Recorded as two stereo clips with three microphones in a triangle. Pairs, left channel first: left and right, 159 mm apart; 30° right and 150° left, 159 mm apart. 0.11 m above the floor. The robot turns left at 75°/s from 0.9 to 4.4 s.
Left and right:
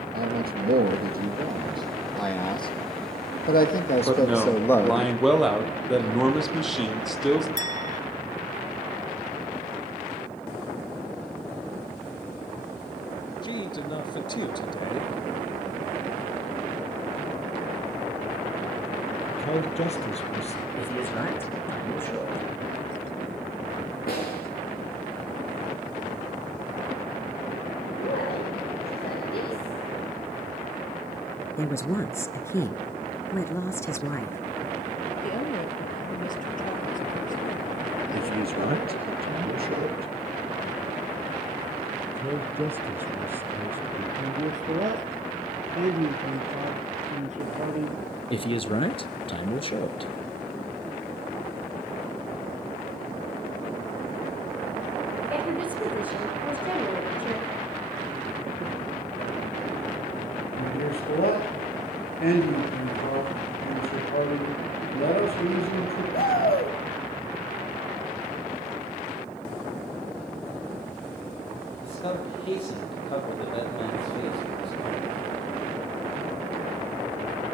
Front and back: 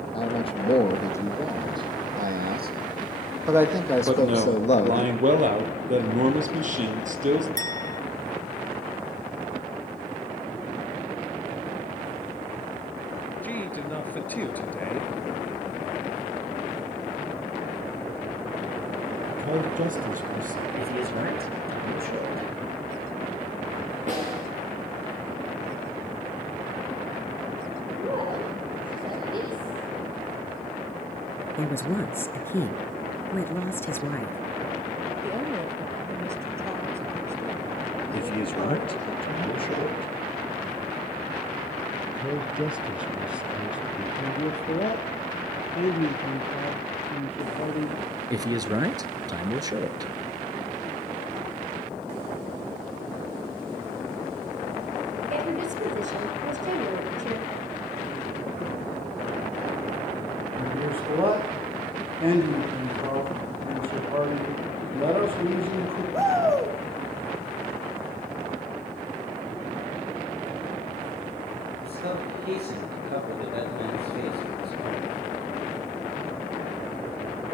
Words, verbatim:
How much more did you want? I asked. But I think I but spoke no, so low. Lying well out, that enormous machine still... Eat enough for two today. Cold justice, please. If he is right, I'm sure. There was once a king who had lost his wife. The owner of Mister Charles. If he is right, I'm sure. Cold justice was supposed to be good for that. Maybe we can party. If he is right, time will show it. Every disposition was generally cheerful. Here's the what? And we can party. Party. Let us reason to. Scott hastened to cover the dead man's face with his arm.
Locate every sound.
0.1 s a man speaking: 85° right, 4 m; by 5.1 s 15° left, 4 m
4.1 s a man speaking: 150° right, 4.5 m; by 7.5 s straight behind, 4.5 m
7.6 s a clink: 75° right, 0.7 m
13.4 s a man speaking: 45° left, 2 m
19.3 s a man speaking: 130° left, 3.5 m
20.8 s a man speaking: 165° left, 7.5 m
24.1 s a snare drum: 110° left, 10 m
28.0 s a woman speaking: 90° left, 5.5 m
31.6 s a woman speaking: 30° left, 1.2 m
35.2 s a woman speaking: 80° left, 3 m
38.1 s a man speaking: 85° right, 6 m
42.0 s a man speaking: 140° right, 1.3 m
44.2 s a man speaking: 65° right, 2.5 m
48.3 s a man speaking: 105° left, 1.2 m
55.3 s a woman speaking: 170° right, 7.5 m
60.5 s a man speaking: 95° left, 9.5 m
66.1 s a shout: 80° left, 5.5 m
71.8 s a man speaking: 145° left, 8.5 m